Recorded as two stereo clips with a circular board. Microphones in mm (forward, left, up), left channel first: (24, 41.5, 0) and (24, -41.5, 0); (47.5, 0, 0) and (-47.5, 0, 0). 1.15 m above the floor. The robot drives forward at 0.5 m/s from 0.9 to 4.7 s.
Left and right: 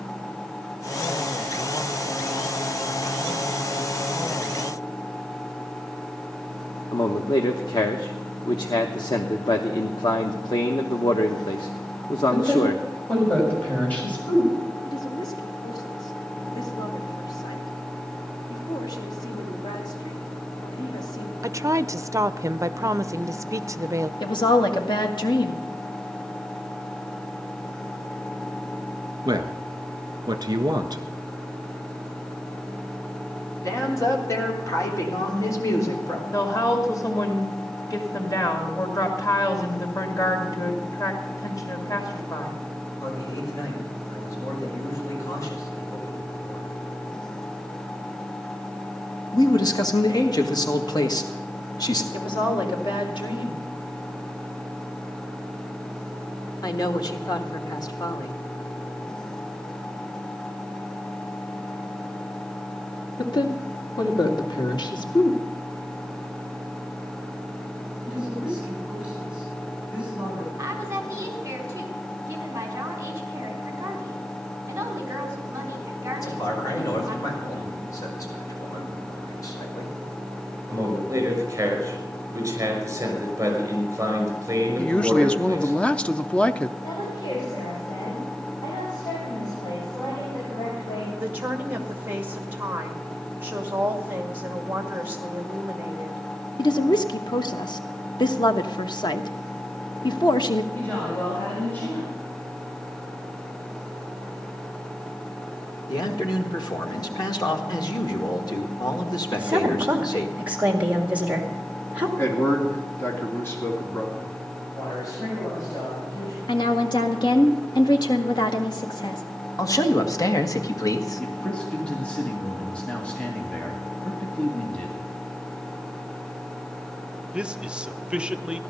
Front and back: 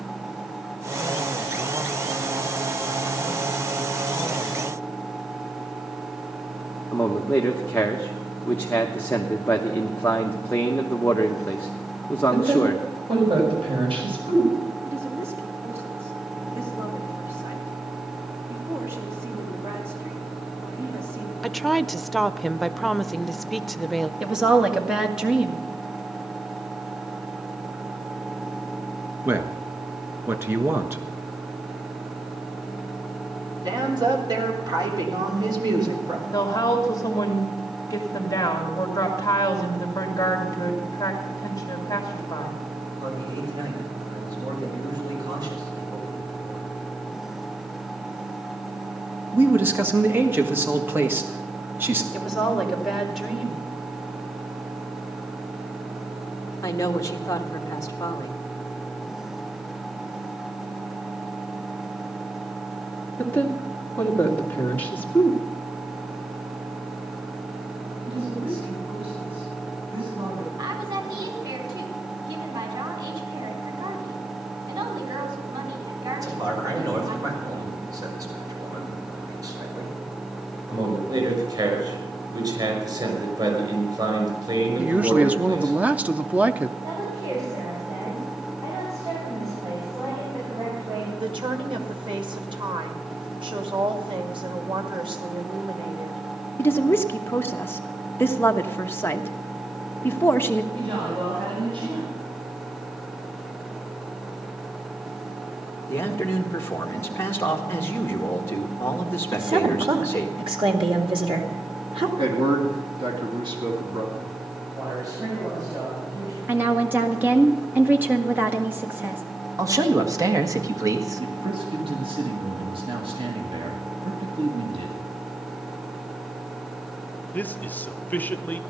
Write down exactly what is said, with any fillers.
A moment later, the carriage, which had descended by the inclined plane of the watering place, was on the shore. What about the parish's food? It is a risky business. This moment for sight. Before she has seen the Bradstreet, he has seen. I tried to stop him by promising to speak to the bailiff. It was all like a bad dream. Well, what do you want? Dan's up there piping on his music, bro. They'll howl till someone gets them down, or drop tiles into the front garden to attract the attention of passersby. On the eighth night, I was more than usually cautious. We were discussing the age of this old place. She said it was all like a bad dream. I know what she thought of her past folly. But then, what about the parish's food? It is a risky process. This longer. I was at the Eve Fair too, given by John H. Perry for Duncan. And only girls with money and yards. It's a far cry north of my home, said the Spanish woman, slightly. A moment later, the carriage, which had descended by the inclined plane. He usually is one of the last of the blanket. That appears, Sarah said. I don't start from this place, so I get the correct way. The turning of the face of time shows all things in a wondrously illuminated. It is a risky process, this love at first sight. Before she had... John well had in the gym. The afternoon performance passed off as usual to all of the spectators. Seven o'clock, exclaimed the young visitor. How? Edward, Doctor Wu spoke abruptly. I now went down again and returned without any success. I'll show you upstairs, if you please. He frisked into the sitting room and was now standing there, perfectly winded. This is sufficiently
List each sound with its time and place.
6.9 s a man speaking: 70° left, 1.0 m
12.3 s a woman speaking: 160° left, 6.5 m
14.8 s a woman speaking: 120° left, 3 m
21.4 s a woman speaking: 90° right, 0.5 m
24.2 s a woman speaking: 100° left, 1.8 m
29.2 s a man speaking: 120° right, 1.4 m
33.6 s a woman speaking: 140° left, 3.5 m
36.3 s a woman speaking: 50° left, 2 m
43.0 s a man speaking: 140° left, 5.5 m
49.3 s a man speaking: 115° left, 1.8 m
52.1 s a woman speaking: 95° left, 3.5 m
56.6 s a woman speaking: 55° left, 1.5 m
63.2 s a woman speaking: 70° left, 2.5 m
68.0 s a woman speaking: 165° right, 9 m
70.6 s a woman speaking: 145° right, 4 m
76.2 s a man speaking: 135° left, 5.5 m
80.7 s a man speaking: 140° right, 6 m
84.8 s a man speaking: 135° left, 0.6 m
86.8 s a woman speaking: 125° left, 5 m
91.2 s a woman speaking: 155° right, 2 m
96.6 s a woman speaking: 65° left, 1.0 m
100.7 s a woman speaking: 155° left, 7.5 m
105.9 s a man speaking: 65° left, 1.9 m
109.3 s a woman speaking: 160° right, 1.9 m
112.2 s a man speaking: 150° left, 3 m
114.7 s a man speaking: 130° left, 7 m
116.5 s a woman speaking: 110° left, 1.9 m
119.6 s a man speaking: 130° left, 1.5 m
121.2 s a man speaking: 165° left, 1.9 m
127.3 s a man speaking: 30° right, 0.6 m